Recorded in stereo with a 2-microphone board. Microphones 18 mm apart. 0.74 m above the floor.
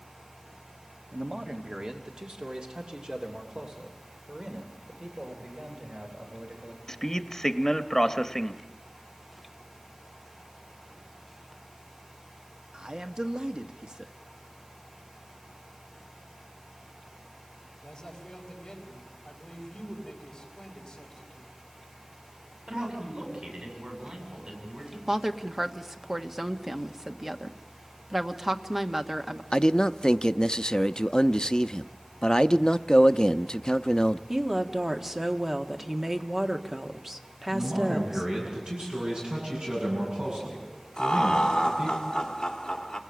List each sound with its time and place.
1.1 s a man speaking: 50° right (ahead or behind), 1.7 m; by 6.8 s 75° right (ahead or behind), 4.5 m
6.9 s a man speaking: 30° left (ahead or behind), 0.8 m
12.7 s a man speaking: 50° right (ahead or behind), 1.1 m
17.8 s a man speaking: 35° left (ahead or behind), 4.5 m
22.7 s a man speaking: 65° right (ahead or behind), 7.5 m
25.1 s a woman speaking: 20° right (ahead or behind), 1.2 m
29.5 s a man speaking: 50° left (ahead or behind), 0.6 m
34.3 s a woman speaking: 25° right (ahead or behind), 1.6 m
37.5 s a man speaking: 60° right (ahead or behind), 8.5 m
41.0 s laughter: 40° left (ahead or behind), 2.5 m